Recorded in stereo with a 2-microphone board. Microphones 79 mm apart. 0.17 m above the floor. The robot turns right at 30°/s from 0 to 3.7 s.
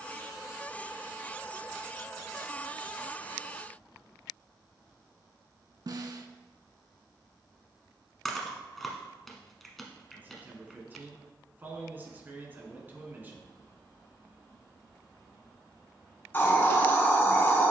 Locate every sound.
5.9 s a snare drum: 55° right (ahead or behind), 0.6 m
8.2 s chewing: 5° left (ahead or behind), 1.0 m
10.1 s a man speaking: 25° right (ahead or behind), 1.3 m
16.3 s a hiss: 25° left (ahead or behind), 1.4 m